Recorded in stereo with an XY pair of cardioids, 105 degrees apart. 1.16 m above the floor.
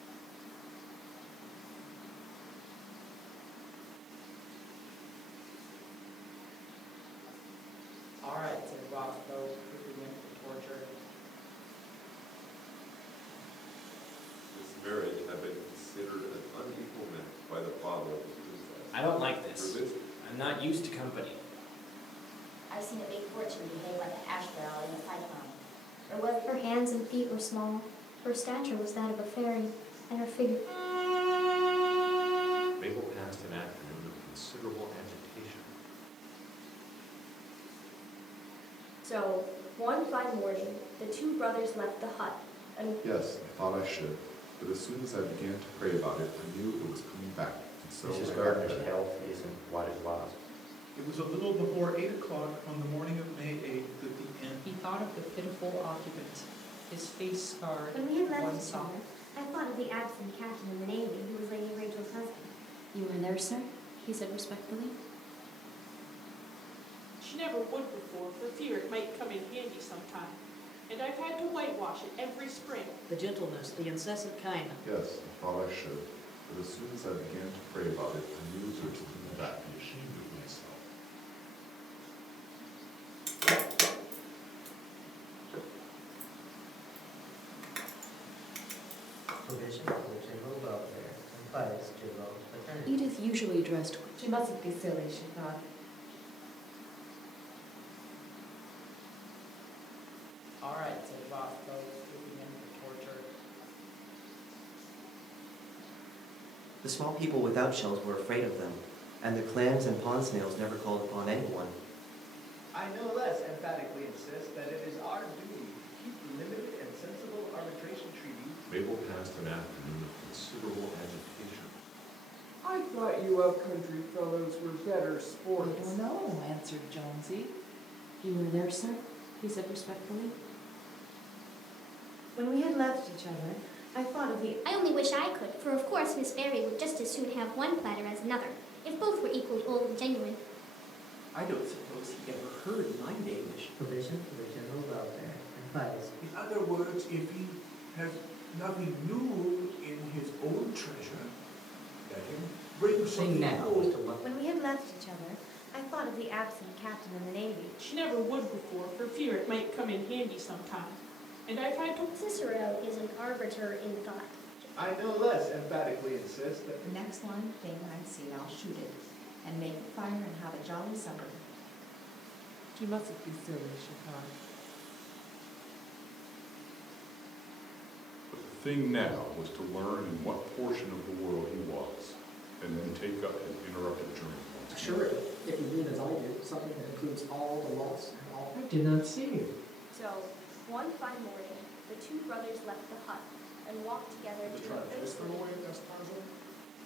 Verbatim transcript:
All right, so Ross both who went for torture. This marriage had been considered an unequal match by the father of the princess. I don't like this. I'm not used to company. I've seen a big fortune behave like an ash barrel in a cyclone. Or whether her hands and feet were small, her stature was that of a fairy, and her figure. Mabel passed an afternoon of considerable agitation. So, one fine morning, the two brothers left the hut, and... Yes, I thought I should, but as soon as I began to pray about it, I knew it was coming back. And so Missus Gardner's health isn't what it was. It was a little before eight o'clock on the morning of May eighth that the inn... He thought of the pitiful occupant, his face scarred, when we had left each other, I thought of the absent captain in the Navy who was Lady Rachel's husband. You were there, sir? He said respectfully. She never would before, for fear it might come in handy sometime. And I've had to whitewash it every spring. The gentleness, the incessant kindness. Yes, I thought I should. But as soon as I began to pray about it, I knew it was coming back. Be ashamed of myself. Provision for General welfare and Vice General maternity. Edith usually dressed. She mustn't be silly, she thought. All right, so Ross goes moving in for torture. The small people without shells were afraid of them, and the clams and pond snails never called upon anyone. I no less emphatically insist that it is our duty to keep limited and sensible arbitration treaties. Mabel passed an afternoon of considerable agitation. I thought you up-country fellows were better sports. I don't know, answered Jonesy. You were there, sir? He said respectfully. When we had left each other, I thought of the... I only wish I could, for of course Miss Barry would just as soon have one platter as another, if both were equally old and genuine. I don't suppose he ever heard my Danish. Provision for the general welfare and Vice. In other words, if he has nothing new in his own treasure, let him bring something now. When we had left each other, I thought of the absent captain in the Navy. She never would before, for fear it might come in handy sometime. And I've had to... Cicero is an arbiter in thought. I no less emphatically insist that... The next line thing I see, I'll shoot it, and make a fire and have a jolly supper. She mustn't be silly, she thought. But the thing now was to learn in what portion of the world he was, and then take up his interrupted journey. Sure, if you mean as I do, something that includes all the loss and all... I did not see you. So, one fine morning, the two brothers left the hut and walked together to the place...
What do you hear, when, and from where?
8.2 s a woman speaking: 15° right, 1.0 m
14.5 s a man speaking: 30° right, 0.8 m
18.9 s a man speaking: 65° left, 0.7 m
22.7 s a woman speaking: 15° right, 1.4 m
26.5 s a woman speaking: 65° left, 0.7 m
30.7 s a violin: 65° right, 1.4 m
32.8 s a man speaking: 15° right, 0.8 m
39.0 s a woman speaking: 10° right, 1.0 m
43.0 s a man speaking: 45° right, 1.0 m
48.0 s a man speaking: 20° right, 1.2 m
51.0 s a man speaking: 10° right, 1.1 m
54.6 s a woman speaking: straight ahead, 0.8 m
57.9 s a woman speaking: 50° right, 1.1 m
62.9 s a woman speaking: 20° right, 0.6 m
67.2 s a woman speaking: 25° right, 1.1 m
73.1 s a man speaking: straight ahead, 0.7 m
74.8 s a man speaking: 70° right, 1.2 m
78.7 s a man speaking: 70° right, 1.3 m
83.3 s crushing: 45° right, 1.0 m
89.5 s a man speaking: 20° right, 1.3 m
92.9 s a woman speaking: 15° right, 0.6 m
94.2 s a woman speaking: 20° right, 1.2 m
100.6 s a woman speaking: 35° left, 0.7 m
106.8 s a man speaking: 65° right, 0.6 m
112.7 s a man speaking: 30° right, 1.2 m
118.7 s a man speaking: 45° right, 1.1 m
122.6 s a woman speaking: 35° right, 0.5 m
125.6 s a woman speaking: 10° right, 0.6 m
128.2 s a woman speaking: straight ahead, 0.7 m
132.4 s a woman speaking: 30° right, 1.1 m
134.7 s a woman speaking: 55° right, 0.7 m
141.3 s a woman speaking: straight ahead, 0.9 m
143.8 s a man speaking: 60° right, 1.3 m
146.2 s a man speaking: 20° right, 0.9 m
152.9 s a man speaking: 65° right, 1.3 m
154.2 s a woman speaking: 30° left, 0.7 m
157.8 s a woman speaking: 45° right, 1.2 m
162.2 s a woman speaking: 5° left, 0.8 m
164.8 s a man speaking: 35° right, 0.9 m
166.8 s a woman speaking: 5° right, 1.0 m
172.8 s a woman speaking: 25° right, 0.6 m
178.3 s a man speaking: 5° right, 0.9 m
184.7 s a man speaking: 15° right, 1.5 m
188.5 s a woman speaking: 55° right, 1.2 m
189.9 s a woman speaking: 15° right, 0.7 m
194.4 s a man speaking: 60° right, 0.7 m